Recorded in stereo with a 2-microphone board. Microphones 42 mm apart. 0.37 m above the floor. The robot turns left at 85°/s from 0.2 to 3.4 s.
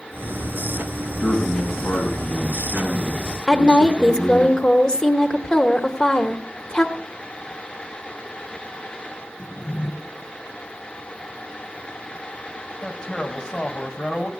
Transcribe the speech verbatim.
At night, these glowing coals seem like a pillar of fire. Tell that terrible sawhorse ran away.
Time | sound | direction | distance
1.2 | a man speaking | 165° left | 3.5 m
3.5 | a woman speaking | 20° left (ahead or behind) | 1.0 m
9.4 | a drawer | 30° left (ahead or behind) | 3 m
12.8 | a man speaking | 20° left (ahead or behind) | 2.5 m